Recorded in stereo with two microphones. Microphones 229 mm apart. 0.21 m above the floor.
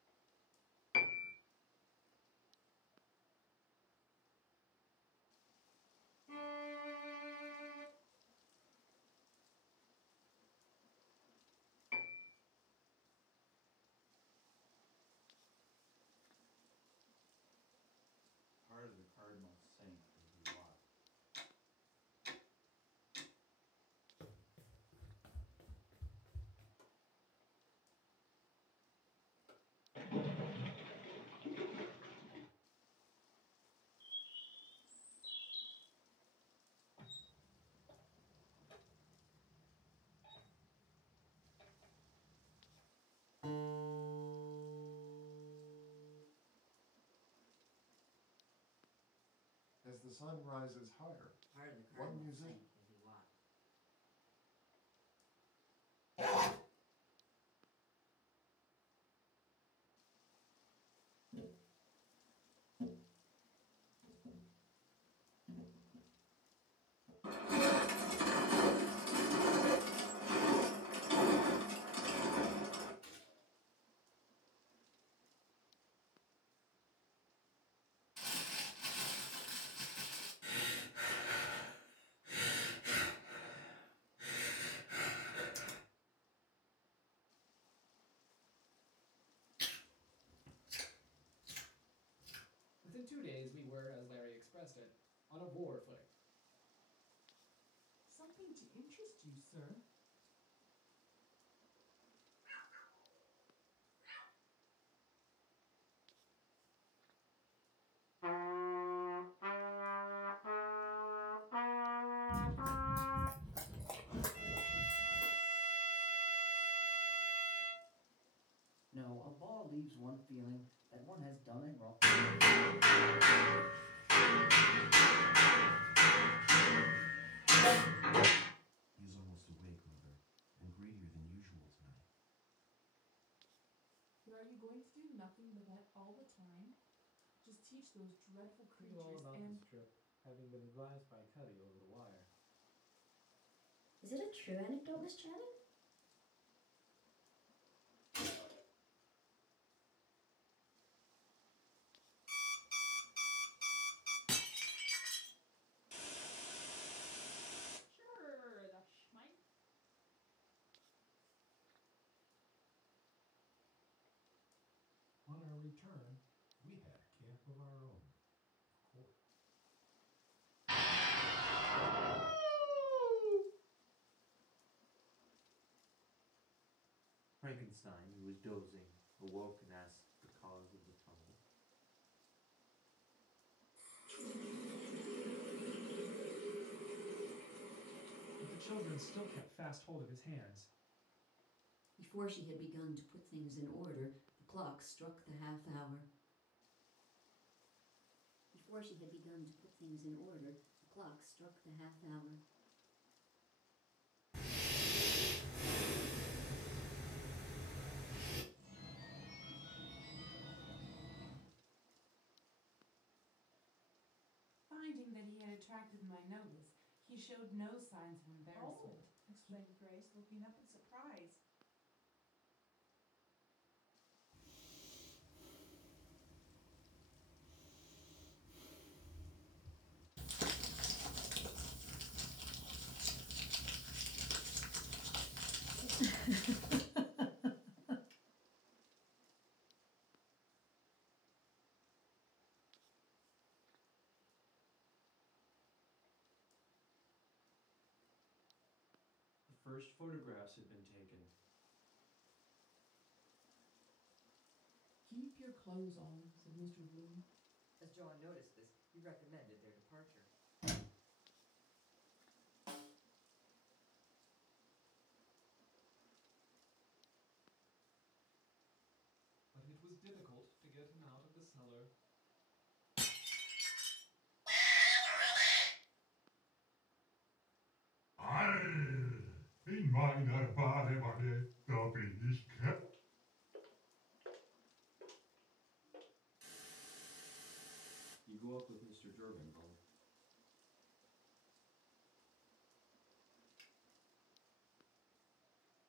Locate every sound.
0.9 s a piano: 65° left (ahead or behind), 0.6 m
6.3 s a violin: 35° left (ahead or behind), 0.8 m
11.9 s a piano: 10° right (ahead or behind), 1.3 m
18.6 s a man speaking: 30° right (ahead or behind), 1.6 m
20.4 s ticking: 45° right (ahead or behind), 0.5 m
24.2 s running footsteps: 55° left (ahead or behind), 0.9 m; by 26.7 s 35° left (ahead or behind), 1.2 m
26.8 s chopping: 45° left (ahead or behind), 1.4 m
29.9 s a splash: 35° left (ahead or behind), 0.8 m
34.0 s a bird: 15° right (ahead or behind), 1.5 m
37.0 s a squeak: 20° left (ahead or behind), 0.6 m
43.4 s a guitar: 25° right (ahead or behind), 2 m
49.8 s a man speaking: 20° left (ahead or behind), 1.2 m
51.5 s a man speaking: 40° right (ahead or behind), 1.4 m
56.2 s a zipper: 30° left (ahead or behind), 0.5 m
61.3 s tapping: 30° right (ahead or behind), 1.9 m
67.2 s crushing: 25° right (ahead or behind), 1.4 m
73.0 s a gunshot: 30° right (ahead or behind), 1.8 m
78.2 s crumpling: centre (ahead or behind), 1.6 m
80.4 s breathing: 50° left (ahead or behind), 1.3 m
85.5 s a finger snap: 15° left (ahead or behind), 0.9 m
89.6 s chewing: 45° right (ahead or behind), 1.9 m
92.8 s a man speaking: 30° left (ahead or behind), 1.3 m
98.1 s a woman speaking: 25° left (ahead or behind), 1.2 m
102.5 s an explosion: 45° right (ahead or behind), 0.5 m
108.2 s a trumpet: 20° left (ahead or behind), 1.2 m
112.3 s running footsteps: 70° right (ahead or behind), 0.9 m; by 115.3 s 40° left (ahead or behind), 1.2 m
114.3 s a violin: 40° left (ahead or behind), 0.5 m
118.9 s a man speaking: 25° left (ahead or behind), 1.2 m
122.0 s hammering: 30° left (ahead or behind), 1.7 m
127.6 s a snare drum: 10° left (ahead or behind), 1.9 m
129.0 s a man speaking: 10° right (ahead or behind), 1.6 m
134.3 s a woman speaking: 25° right (ahead or behind), 1.2 m
138.8 s a man speaking: 10° right (ahead or behind), 1.2 m
144.0 s a woman speaking: 40° right (ahead or behind), 1.9 m
148.1 s a gunshot: 35° left (ahead or behind), 1.9 m
152.3 s an alarm clock: 40° left (ahead or behind), 0.8 m
154.3 s dishes clattering: 5° left (ahead or behind), 0.8 m
155.9 s a hiss: 30° left (ahead or behind), 0.7 m
157.9 s a woman speaking: 40° left (ahead or behind), 1.7 m
165.3 s a man speaking: 25° right (ahead or behind), 2 m
170.7 s a scream: 25° right (ahead or behind), 2.0 m
177.4 s a man speaking: 10° right (ahead or behind), 1.1 m
183.8 s a running tap: 25° right (ahead or behind), 1.6 m
188.4 s a man speaking: 15° left (ahead or behind), 1.1 m
192.0 s a woman speaking: 20° left (ahead or behind), 1.9 m
198.5 s a woman speaking: 40° right (ahead or behind), 1.4 m
204.3 s breathing: centre (ahead or behind), 1.7 m
208.6 s a phone ringing: 40° right (ahead or behind), 1.0 m
214.7 s a woman speaking: 20° right (ahead or behind), 1.0 m
218.5 s a woman speaking: 15° right (ahead or behind), 1.2 m
224.3 s breathing: 25° right (ahead or behind), 2 m
230.2 s crumpling: 60° right (ahead or behind), 0.7 m
235.8 s a giggle: 15° left (ahead or behind), 0.5 m
238.1 s a finger snap: 25° left (ahead or behind), 1.6 m
249.5 s a man speaking: 30° left (ahead or behind), 1.3 m
255.1 s a woman speaking: 5° left (ahead or behind), 1.4 m
257.8 s a woman speaking: 25° right (ahead or behind), 1.4 m
260.6 s a door slam: 30° right (ahead or behind), 1.9 m
262.7 s a snare drum: 20° right (ahead or behind), 0.7 m
269.5 s a man speaking: 30° right (ahead or behind), 1.9 m
273.0 s dishes clattering: 25° left (ahead or behind), 0.8 m
274.5 s a shout: 15° right (ahead or behind), 1.6 m
278.2 s singing: 15° left (ahead or behind), 1.7 m
282.8 s footsteps: 30° right (ahead or behind), 0.7 m; by 286.1 s 35° right (ahead or behind), 1.5 m
286.4 s a hiss: 85° right, 0.7 m
288.3 s a man speaking: 15° left (ahead or behind), 1.6 m
293.6 s a finger snap: 30° left (ahead or behind), 1.7 m